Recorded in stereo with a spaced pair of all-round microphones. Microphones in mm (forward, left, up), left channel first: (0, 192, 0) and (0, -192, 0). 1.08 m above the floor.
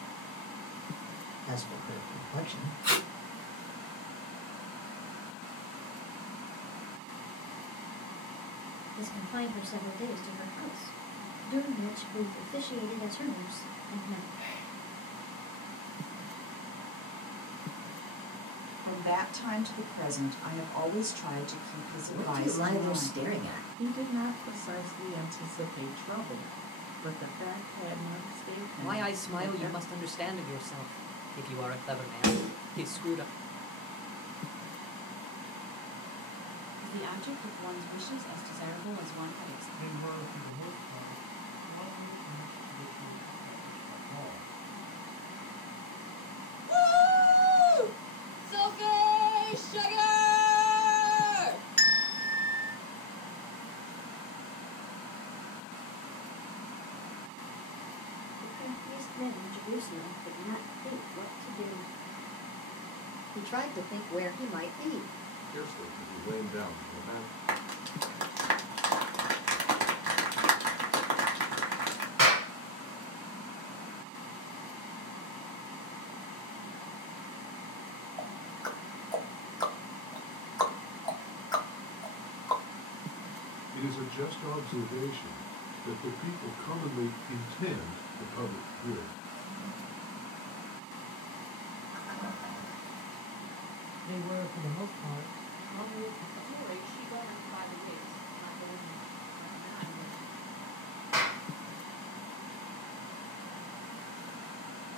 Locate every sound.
1.5 s a man speaking: 25° left (ahead or behind), 1.2 m
2.8 s tape being pulled: 45° right (ahead or behind), 1.6 m
9.0 s a woman speaking: 20° left (ahead or behind), 0.8 m
14.3 s whispering: 50° left (ahead or behind), 0.6 m
18.9 s a woman speaking: 60° right (ahead or behind), 1.1 m
22.1 s a man speaking: 35° right (ahead or behind), 1.0 m
23.8 s a woman speaking: 35° right (ahead or behind), 0.8 m
28.8 s a man speaking: centre (ahead or behind), 0.6 m
32.2 s a snare drum: 85° right, 1.0 m
36.8 s a woman speaking: 65° right (ahead or behind), 0.7 m
39.8 s a man speaking: 60° right (ahead or behind), 1.1 m
46.7 s a shout: 45° left (ahead or behind), 0.7 m
51.8 s a bell: 40° right (ahead or behind), 0.5 m
58.4 s a woman speaking: 20° left (ahead or behind), 0.7 m
63.4 s a woman speaking: 10° left (ahead or behind), 0.7 m
65.5 s a man speaking: 40° left (ahead or behind), 0.8 m
67.5 s a clap: 70° right (ahead or behind), 0.7 m
72.2 s a clap: 55° right (ahead or behind), 0.9 m
78.2 s ticking: 10° left (ahead or behind), 0.8 m
83.7 s a man speaking: 45° left (ahead or behind), 0.8 m
89.3 s a toilet flushing: 10° right (ahead or behind), 1.1 m
94.0 s a man speaking: 50° right (ahead or behind), 1.5 m
96.3 s a woman speaking: 60° right (ahead or behind), 1.2 m
101.1 s a clap: 10° right (ahead or behind), 1.2 m